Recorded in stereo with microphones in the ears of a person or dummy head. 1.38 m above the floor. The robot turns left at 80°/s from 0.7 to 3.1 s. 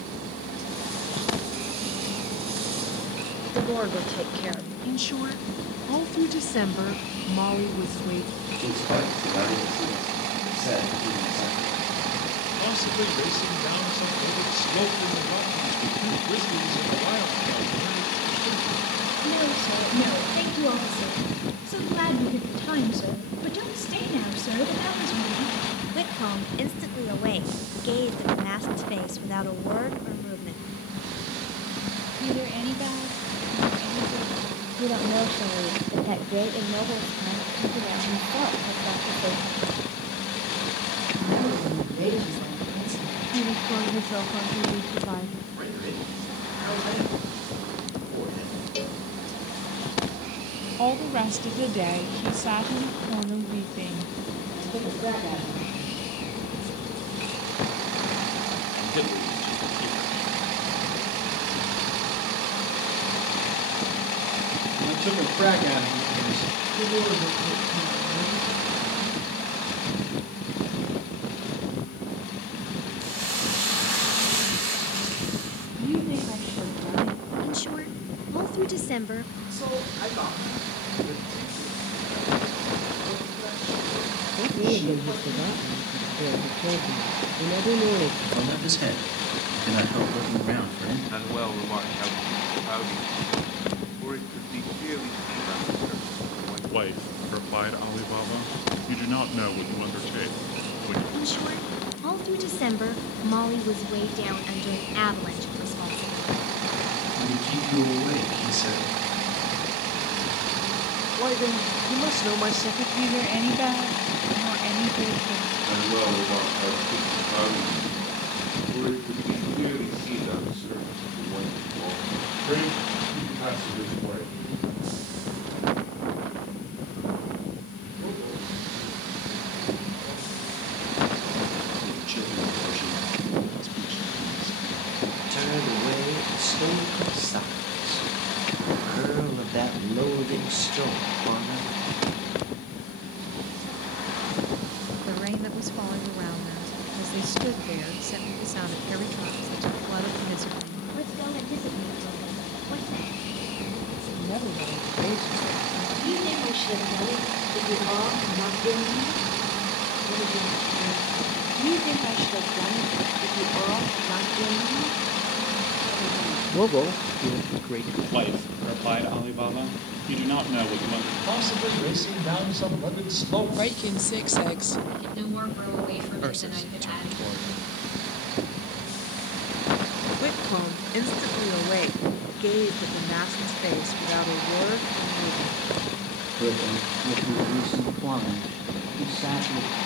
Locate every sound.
3.5 s a woman speaking: 5° right (ahead or behind), 1.4 m
4.8 s a woman speaking: 70° left (ahead or behind), 0.7 m
8.6 s a man speaking: 45° right (ahead or behind), 4.5 m
12.6 s a man speaking: 55° left (ahead or behind), 2 m
19.2 s a woman speaking: 60° left (ahead or behind), 3 m
25.9 s a woman speaking: 60° left (ahead or behind), 0.8 m
32.2 s a woman speaking: 30° right (ahead or behind), 1.4 m
34.8 s a woman speaking: 35° right (ahead or behind), 1.0 m
41.2 s a woman speaking: 90° right, 5.5 m
43.3 s a woman speaking: 15° left (ahead or behind), 0.7 m
45.5 s a man speaking: 65° right (ahead or behind), 5 m
48.8 s a cowbell: 30° left (ahead or behind), 1.0 m
50.8 s a woman speaking: 45° right (ahead or behind), 0.8 m
54.5 s a man speaking: 25° right (ahead or behind), 4 m
58.7 s a man speaking: 80° left, 2 m
64.8 s a man speaking: 50° right (ahead or behind), 3.5 m
66.8 s a woman speaking: 75° right (ahead or behind), 8 m
73.0 s frying: 80° right, 7 m
75.8 s a woman speaking: 15° right (ahead or behind), 3 m
77.4 s a woman speaking: 45° left (ahead or behind), 0.5 m
79.5 s a man speaking: 55° right (ahead or behind), 5 m
84.4 s a woman speaking: 40° right (ahead or behind), 0.9 m
88.2 s a man speaking: 60° right (ahead or behind), 3.5 m
91.1 s a man speaking: 15° left (ahead or behind), 2.0 m
96.7 s a man speaking: 75° left (ahead or behind), 0.8 m
101.1 s a woman speaking: 70° left (ahead or behind), 1.2 m
107.2 s a man speaking: 90° right, 7 m
111.2 s a man speaking: 10° right (ahead or behind), 0.8 m
113.0 s a woman speaking: 15° right (ahead or behind), 1.0 m
115.7 s a man speaking: 35° right (ahead or behind), 3.5 m
122.4 s a man speaking: 45° right (ahead or behind), 7.5 m
127.9 s a man speaking: 70° right (ahead or behind), 5.5 m
131.8 s a man speaking: 40° right (ahead or behind), 8.5 m
135.3 s a woman speaking: 50° right (ahead or behind), 1.8 m
145.1 s a woman speaking: 60° right (ahead or behind), 0.6 m
150.9 s a woman speaking: 50° left (ahead or behind), 1.1 m
154.2 s a woman speaking: 30° left (ahead or behind), 1.6 m
156.0 s a woman speaking: 30° right (ahead or behind), 5 m
161.6 s a woman speaking: 15° left (ahead or behind), 3 m
166.5 s a man speaking: 15° left (ahead or behind), 0.6 m
168.1 s a man speaking: 45° right (ahead or behind), 3 m
171.3 s a man speaking: 30° right (ahead or behind), 6.5 m
173.6 s a woman speaking: 25° left (ahead or behind), 1.0 m
174.9 s a woman speaking: 85° right, 8.5 m
176.2 s a man speaking: 65° right (ahead or behind), 0.6 m
180.2 s a woman speaking: 60° left (ahead or behind), 0.6 m
186.4 s a man speaking: 20° right (ahead or behind), 2.0 m